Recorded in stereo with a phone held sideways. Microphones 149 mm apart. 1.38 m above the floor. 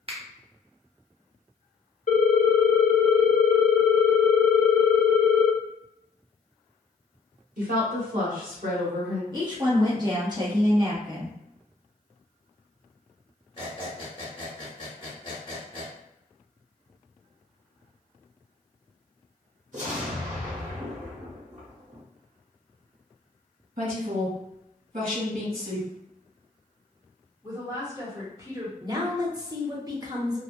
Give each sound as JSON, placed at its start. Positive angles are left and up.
{"t": 0.1, "sound": "a finger snap", "side_deg": -40, "distance_m": 0.6}
{"t": 2.1, "sound": "a ringtone", "side_deg": 55, "distance_m": 0.5}
{"t": 7.6, "sound": "a woman speaking", "side_deg": -70, "distance_m": 1.1}
{"t": 9.3, "sound": "a woman speaking", "side_deg": -25, "distance_m": 0.9}
{"t": 13.6, "sound": "a squeak", "side_deg": 30, "distance_m": 1.2}
{"t": 19.7, "sound": "an explosion", "side_deg": -50, "distance_m": 0.9}
{"t": 23.8, "sound": "a woman speaking", "side_deg": -65, "distance_m": 1.8}
{"t": 27.4, "sound": "a woman speaking", "side_deg": -20, "distance_m": 1.2}
{"t": 28.8, "sound": "a woman speaking", "side_deg": -25, "distance_m": 0.7}